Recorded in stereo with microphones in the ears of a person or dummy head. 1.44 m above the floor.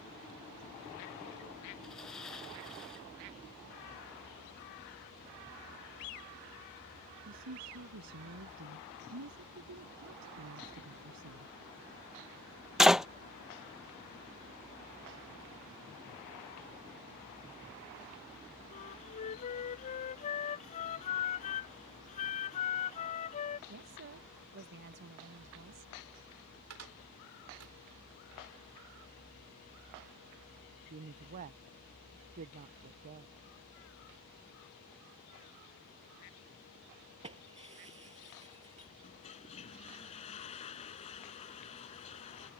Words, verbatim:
see she reserved and has a little cocktails to get herself. Yes, sir, was the answer my woman's voice. Jimmy West did not get dead.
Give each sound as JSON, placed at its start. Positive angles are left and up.
{"t": 1.8, "sound": "a sliding door", "side_deg": 0}
{"t": 7.2, "sound": "a woman speaking", "side_deg": -80}
{"t": 12.8, "sound": "a door slam", "side_deg": -5}
{"t": 18.7, "sound": "a flute", "side_deg": 45}
{"t": 23.7, "sound": "a woman speaking", "side_deg": -55}
{"t": 26.7, "sound": "a cupboard door", "side_deg": -90}
{"t": 30.9, "sound": "a woman speaking", "side_deg": -40}
{"t": 37.2, "sound": "breaking glass", "side_deg": -30}
{"t": 39.0, "sound": "a toilet flushing", "side_deg": 40}